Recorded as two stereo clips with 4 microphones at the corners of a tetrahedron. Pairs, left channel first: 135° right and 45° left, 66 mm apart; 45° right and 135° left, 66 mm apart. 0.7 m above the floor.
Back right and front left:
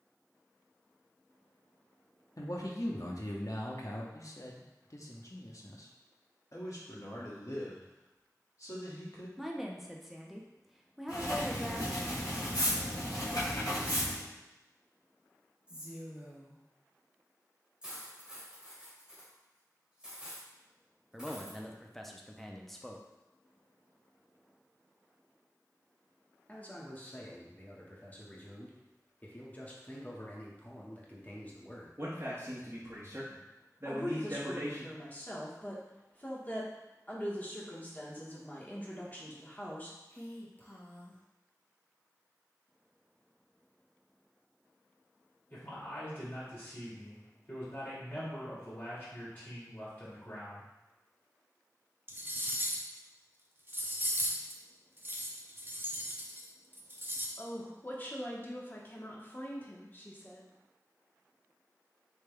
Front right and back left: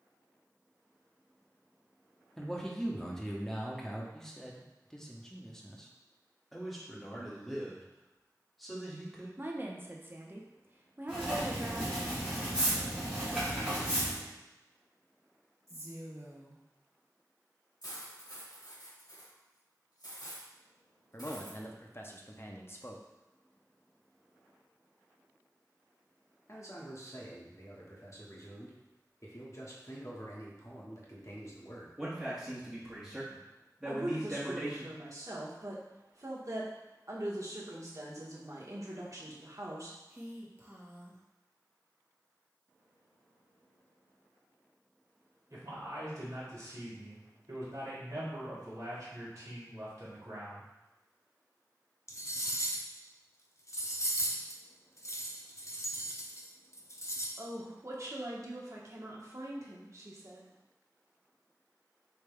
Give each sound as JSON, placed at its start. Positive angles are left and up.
{"t": 2.4, "sound": "a man speaking", "azimuth_deg": -130, "distance_m": 0.8}
{"t": 4.1, "sound": "a man speaking", "azimuth_deg": -125, "distance_m": 0.8}
{"t": 6.5, "sound": "a man speaking", "azimuth_deg": -135, "distance_m": 1.5}
{"t": 9.4, "sound": "a woman speaking", "azimuth_deg": 130, "distance_m": 0.7}
{"t": 11.1, "sound": "writing", "azimuth_deg": -150, "distance_m": 2.0}
{"t": 15.7, "sound": "a woman speaking", "azimuth_deg": 115, "distance_m": 1.5}
{"t": 17.8, "sound": "cutlery clinking", "azimuth_deg": -30, "distance_m": 1.5}
{"t": 21.1, "sound": "a man speaking", "azimuth_deg": -50, "distance_m": 0.5}
{"t": 26.5, "sound": "a man speaking", "azimuth_deg": -75, "distance_m": 1.1}
{"t": 32.0, "sound": "a man speaking", "azimuth_deg": 50, "distance_m": 1.1}
{"t": 33.9, "sound": "a woman speaking", "azimuth_deg": 165, "distance_m": 1.2}
{"t": 40.1, "sound": "a woman speaking", "azimuth_deg": 180, "distance_m": 1.0}
{"t": 45.5, "sound": "a man speaking", "azimuth_deg": 170, "distance_m": 2.5}
{"t": 52.1, "sound": "cutlery clinking", "azimuth_deg": -10, "distance_m": 0.5}
{"t": 57.4, "sound": "a woman speaking", "azimuth_deg": 170, "distance_m": 1.0}